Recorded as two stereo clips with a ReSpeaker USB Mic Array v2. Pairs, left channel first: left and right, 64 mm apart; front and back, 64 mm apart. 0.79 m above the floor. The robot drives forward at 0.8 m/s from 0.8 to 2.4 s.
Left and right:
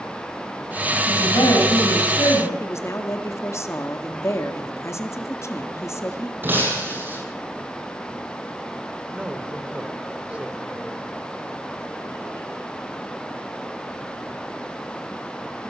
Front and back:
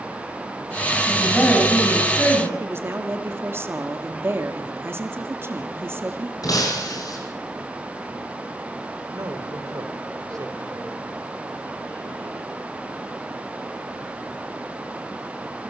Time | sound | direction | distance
1.1 | a woman speaking | 70° left | 6 m
2.6 | a woman speaking | 130° left | 1.9 m
6.4 | breaking glass | 30° right | 5.5 m
9.1 | a woman speaking | 160° right | 2.5 m